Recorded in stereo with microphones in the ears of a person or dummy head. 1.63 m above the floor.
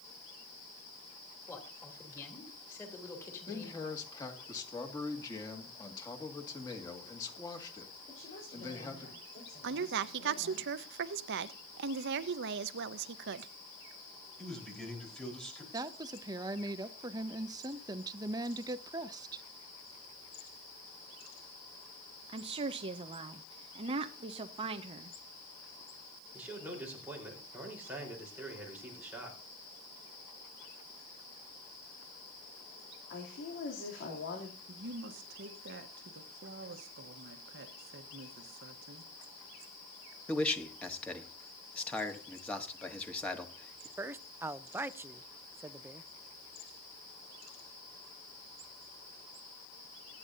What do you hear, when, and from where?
1.5 s a man speaking: 15° left (ahead or behind), 3 m
3.5 s a man speaking: 20° left (ahead or behind), 2 m
8.1 s a woman speaking: 45° left (ahead or behind), 4.5 m
9.6 s a woman speaking: 65° right (ahead or behind), 0.7 m
14.4 s a man speaking: 5° left (ahead or behind), 4.5 m
15.7 s a woman speaking: 25° right (ahead or behind), 0.6 m
22.3 s a woman speaking: 30° right (ahead or behind), 0.6 m
26.3 s a man speaking: 10° right (ahead or behind), 4 m
33.1 s a woman speaking: 75° left (ahead or behind), 3 m
34.7 s a woman speaking: 65° right (ahead or behind), 1.2 m
40.3 s a man speaking: 5° left (ahead or behind), 1.3 m
44.0 s a man speaking: 20° right (ahead or behind), 0.5 m